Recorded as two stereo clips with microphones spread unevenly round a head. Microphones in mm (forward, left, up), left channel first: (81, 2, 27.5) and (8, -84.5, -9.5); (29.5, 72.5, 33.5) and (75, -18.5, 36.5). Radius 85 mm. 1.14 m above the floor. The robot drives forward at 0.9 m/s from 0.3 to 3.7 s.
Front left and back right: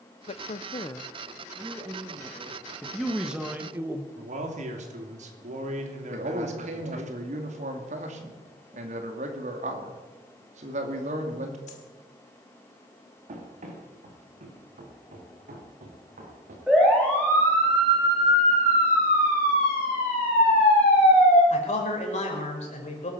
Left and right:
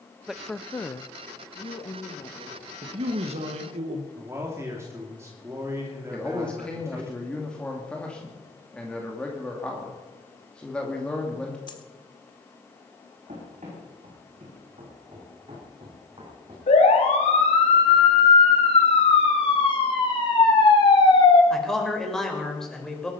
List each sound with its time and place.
0.3 s a woman speaking: 25° left, 0.7 m; by 2.6 s 175° left, 1.8 m
2.8 s a man speaking: 40° right, 1.7 m; by 4.1 s 65° right, 1.2 m
4.2 s a man speaking: 135° right, 3 m
6.1 s a man speaking: 160° right, 2.5 m
11.7 s a dropped coin: 75° left, 1.8 m
13.3 s running footsteps: 115° right, 5.5 m; by 16.6 s 130° right, 5 m
16.7 s a siren: 145° left, 3 m; by 21.4 s 70° left, 5.5 m
21.5 s a man speaking: 30° left, 5 m